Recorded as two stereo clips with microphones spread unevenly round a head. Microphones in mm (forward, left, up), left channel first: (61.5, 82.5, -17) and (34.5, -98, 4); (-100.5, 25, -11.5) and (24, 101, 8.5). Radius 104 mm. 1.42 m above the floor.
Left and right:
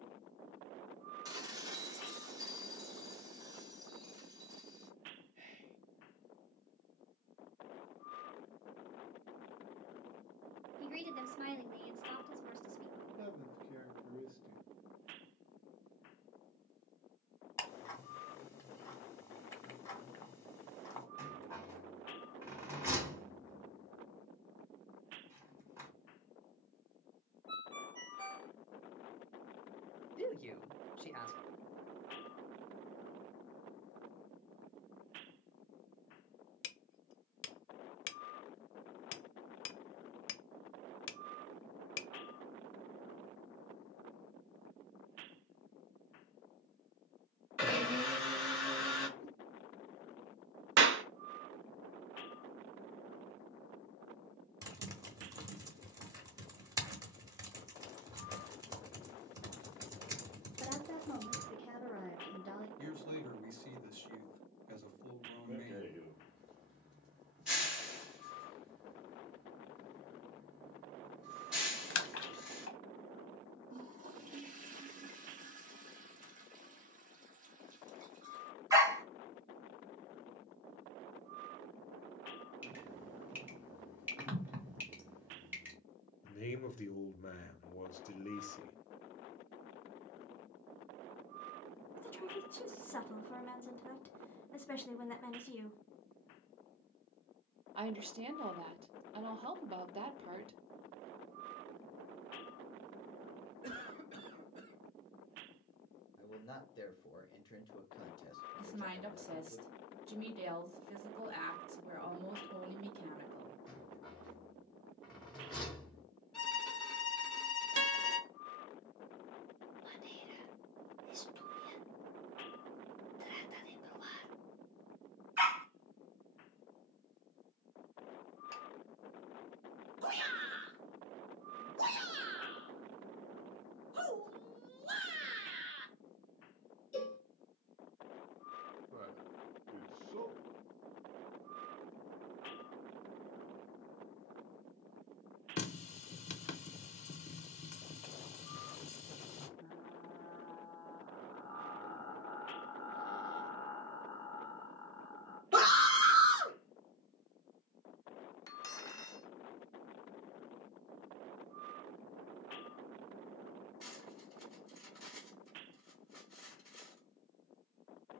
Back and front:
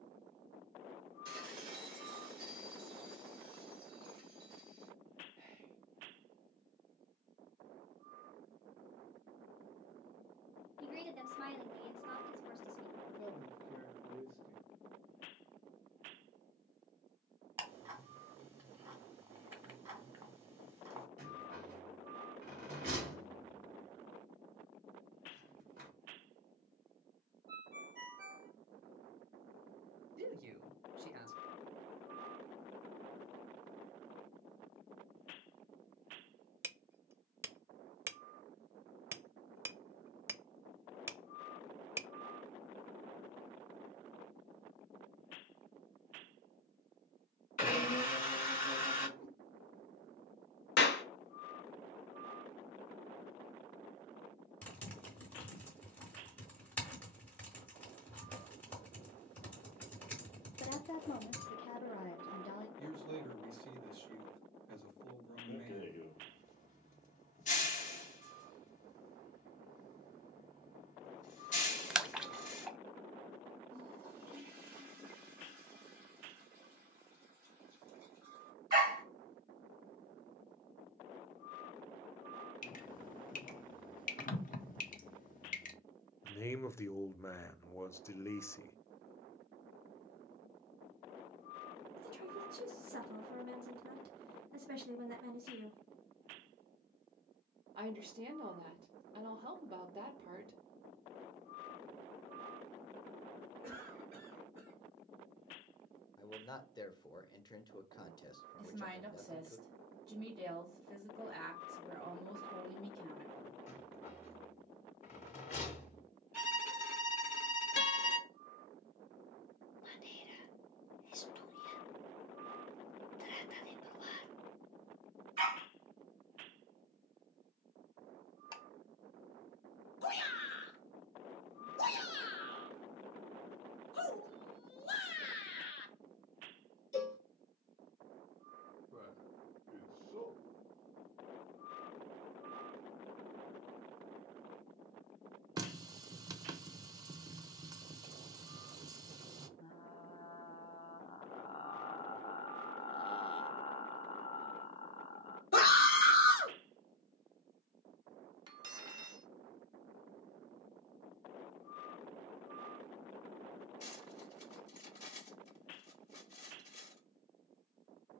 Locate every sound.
1.2 s dishes clattering: 30° right, 1.3 m
5.3 s whispering: 45° right, 1.4 m
10.8 s a woman speaking: 55° right, 1.4 m
13.2 s a man speaking: 55° right, 0.9 m
17.6 s ticking: 10° left, 1.2 m
21.2 s a rattle: 25° right, 2 m
27.5 s a ringtone: 35° right, 1.0 m
30.2 s a man speaking: 5° left, 0.8 m
36.6 s hammering: 100° left, 0.5 m
47.6 s a blender: straight behind, 2.5 m
49.2 s a cat meowing: 160° left, 2 m
50.8 s a clap: 120° right, 0.6 m
54.6 s typing on a keyboard: 65° right, 1.3 m
60.6 s a woman speaking: 170° left, 0.7 m
62.8 s a man speaking: 60° right, 1.7 m
65.5 s a rattle: 175° left, 1.4 m
71.9 s a splash: 120° left, 0.7 m
73.7 s a toilet flushing: 50° right, 1.0 m
78.7 s a dog barking: 30° right, 2 m
82.6 s dripping: straight behind, 1.0 m
86.2 s a man speaking: 135° left, 0.6 m
92.0 s a woman speaking: straight ahead, 1.1 m
97.8 s a woman speaking: 35° right, 0.8 m
103.6 s a cough: 50° right, 1.4 m
106.2 s a man speaking: 150° left, 0.9 m
108.6 s a woman speaking: 45° right, 2.5 m
113.7 s a rattle: 170° left, 1.9 m
116.3 s a violin: 170° left, 1.9 m
117.8 s a guitar: 135° right, 1.0 m
119.8 s whispering: 175° right, 1.5 m
125.4 s a dog barking: 25° right, 2 m
128.5 s ticking: 155° left, 1.2 m
130.0 s a shout: 135° right, 1.2 m
136.9 s a cowbell: 140° left, 1.5 m
138.9 s a man speaking: 45° right, 0.6 m
145.6 s a running tap: 55° left, 0.5 m
149.6 s frying: 155° left, 0.6 m
155.5 s a scream: 165° right, 1.2 m
158.5 s cutlery clinking: 10° left, 0.6 m
163.8 s cutlery clinking: 175° left, 1.6 m